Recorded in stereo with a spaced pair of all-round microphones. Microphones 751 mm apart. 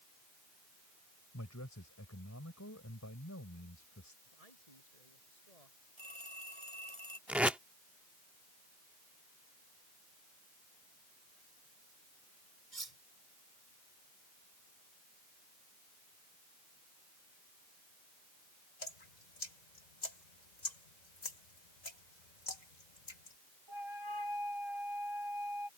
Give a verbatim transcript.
My dress is economical and by no means fast- icing material with the straw.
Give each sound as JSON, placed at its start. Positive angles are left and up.
{"t": 1.3, "sound": "a man speaking", "side_deg": 20}
{"t": 4.3, "sound": "a man speaking", "side_deg": -50}
{"t": 6.0, "sound": "a phone ringing", "side_deg": -40}
{"t": 7.3, "sound": "tape being pulled", "side_deg": 0}
{"t": 12.7, "sound": "cutlery clinking", "side_deg": -75}
{"t": 18.8, "sound": "dripping", "side_deg": 65}
{"t": 23.7, "sound": "a flute", "side_deg": -40}